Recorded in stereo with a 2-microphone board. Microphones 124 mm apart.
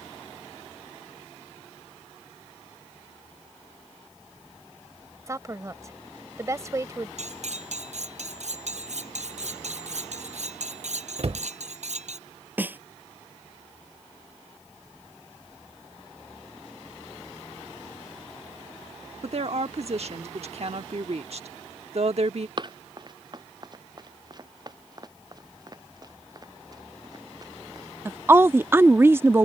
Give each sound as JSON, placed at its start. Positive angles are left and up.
{"t": 5.3, "sound": "a woman speaking", "side_deg": -25}
{"t": 7.2, "sound": "cutlery clinking", "side_deg": -65}
{"t": 11.2, "sound": "a cupboard door", "side_deg": -55}
{"t": 12.6, "sound": "a snare drum", "side_deg": -15}
{"t": 19.2, "sound": "a woman speaking", "side_deg": -55}
{"t": 22.6, "sound": "running footsteps", "side_deg": -40}
{"t": 28.1, "sound": "a woman speaking", "side_deg": -20}